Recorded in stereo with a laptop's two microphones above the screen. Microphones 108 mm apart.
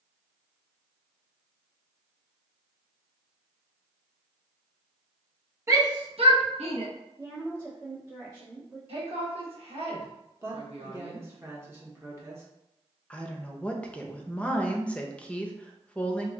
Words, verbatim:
mister Peanut, The animal took the direction with take off his head, But cried the again Miss audience. Frances in protest. "I don't know what to get with mine," said Keith, folding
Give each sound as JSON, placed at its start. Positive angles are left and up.
{"t": 5.7, "sound": "a shout", "side_deg": -30, "distance_m": 1.0}
{"t": 7.2, "sound": "a woman speaking", "side_deg": -40, "distance_m": 1.5}
{"t": 8.9, "sound": "a woman speaking", "side_deg": -65, "distance_m": 1.4}
{"t": 10.4, "sound": "a man speaking", "side_deg": -25, "distance_m": 1.4}
{"t": 13.1, "sound": "a woman speaking", "side_deg": 10, "distance_m": 0.8}